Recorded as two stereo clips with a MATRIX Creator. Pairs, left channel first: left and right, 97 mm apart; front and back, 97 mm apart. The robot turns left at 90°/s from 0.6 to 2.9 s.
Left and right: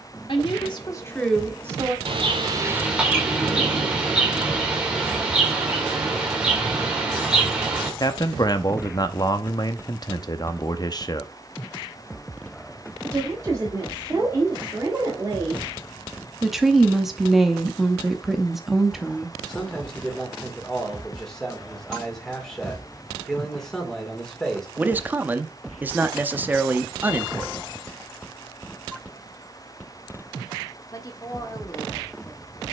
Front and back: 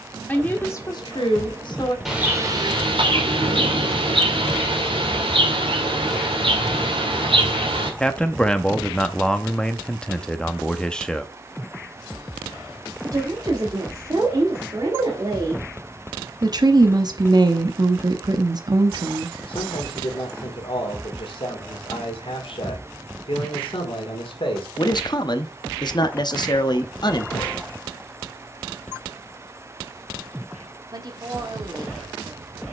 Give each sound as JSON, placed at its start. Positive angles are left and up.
{"t": 0.3, "sound": "a woman speaking", "azimuth_deg": 70, "distance_m": 1.5}
{"t": 2.0, "sound": "a bird", "azimuth_deg": -95, "distance_m": 2.0}
{"t": 8.0, "sound": "a man speaking", "azimuth_deg": 80, "distance_m": 0.7}
{"t": 13.0, "sound": "a woman speaking", "azimuth_deg": -140, "distance_m": 1.5}
{"t": 16.4, "sound": "a woman speaking", "azimuth_deg": -175, "distance_m": 0.7}
{"t": 19.4, "sound": "a man speaking", "azimuth_deg": 5, "distance_m": 2.5}
{"t": 24.8, "sound": "a man speaking", "azimuth_deg": -25, "distance_m": 0.7}
{"t": 30.9, "sound": "a woman speaking", "azimuth_deg": 140, "distance_m": 1.3}